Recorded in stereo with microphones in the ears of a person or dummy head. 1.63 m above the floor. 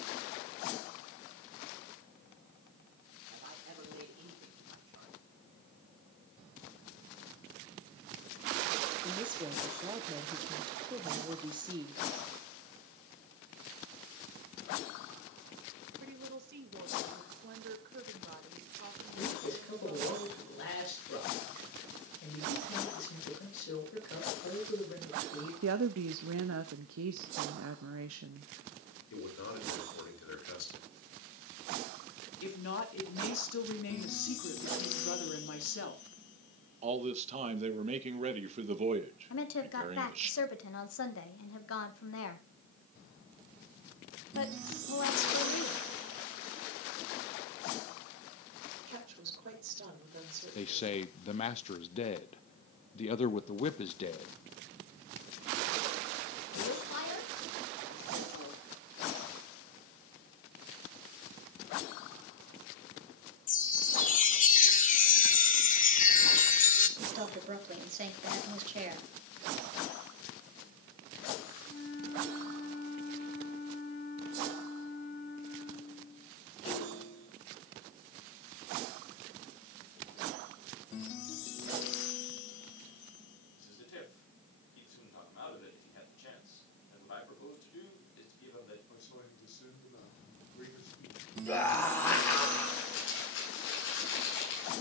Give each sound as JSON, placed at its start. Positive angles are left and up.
{"t": 3.3, "sound": "a man speaking", "side_deg": -65, "distance_m": 2.5}
{"t": 9.0, "sound": "a woman speaking", "side_deg": -25, "distance_m": 1.4}
{"t": 16.0, "sound": "a woman speaking", "side_deg": -55, "distance_m": 3.0}
{"t": 19.2, "sound": "a man speaking", "side_deg": 80, "distance_m": 7.5}
{"t": 25.6, "sound": "a woman speaking", "side_deg": -85, "distance_m": 0.7}
{"t": 29.1, "sound": "a man speaking", "side_deg": 80, "distance_m": 4.5}
{"t": 32.4, "sound": "a woman speaking", "side_deg": 70, "distance_m": 2.5}
{"t": 36.8, "sound": "a man speaking", "side_deg": -35, "distance_m": 1.3}
{"t": 39.3, "sound": "a woman speaking", "side_deg": 80, "distance_m": 1.9}
{"t": 44.4, "sound": "a woman speaking", "side_deg": 80, "distance_m": 1.3}
{"t": 48.9, "sound": "a woman speaking", "side_deg": -55, "distance_m": 5.0}
{"t": 50.5, "sound": "a man speaking", "side_deg": 40, "distance_m": 0.5}
{"t": 56.5, "sound": "a woman speaking", "side_deg": 80, "distance_m": 3.0}
{"t": 63.5, "sound": "a chime", "side_deg": 35, "distance_m": 0.7}
{"t": 67.0, "sound": "a woman speaking", "side_deg": -40, "distance_m": 3.0}
{"t": 71.7, "sound": "a flute", "side_deg": 65, "distance_m": 3.0}
{"t": 76.7, "sound": "a snare drum", "side_deg": 50, "distance_m": 9.0}
{"t": 83.6, "sound": "a man speaking", "side_deg": 80, "distance_m": 9.0}
{"t": 88.9, "sound": "a man speaking", "side_deg": 70, "distance_m": 5.5}
{"t": 91.5, "sound": "a scream", "side_deg": 20, "distance_m": 6.0}
{"t": 92.8, "sound": "crumpling", "side_deg": 75, "distance_m": 9.5}